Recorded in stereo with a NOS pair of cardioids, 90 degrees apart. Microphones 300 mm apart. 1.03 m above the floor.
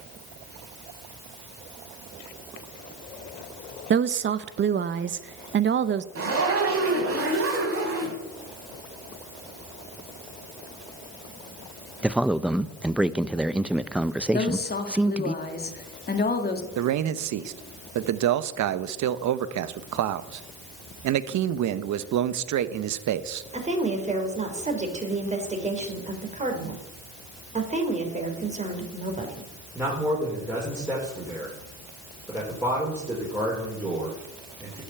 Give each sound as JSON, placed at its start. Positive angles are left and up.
{"t": 3.9, "sound": "a woman speaking", "azimuth_deg": -35, "distance_m": 0.6}
{"t": 6.2, "sound": "a zipper", "azimuth_deg": -45, "distance_m": 4.0}
{"t": 12.0, "sound": "a man speaking", "azimuth_deg": -5, "distance_m": 0.6}
{"t": 14.3, "sound": "a woman speaking", "azimuth_deg": 30, "distance_m": 2.0}
{"t": 16.8, "sound": "a man speaking", "azimuth_deg": -65, "distance_m": 0.9}
{"t": 23.5, "sound": "a woman speaking", "azimuth_deg": -20, "distance_m": 4.0}
{"t": 29.8, "sound": "a man speaking", "azimuth_deg": -5, "distance_m": 4.5}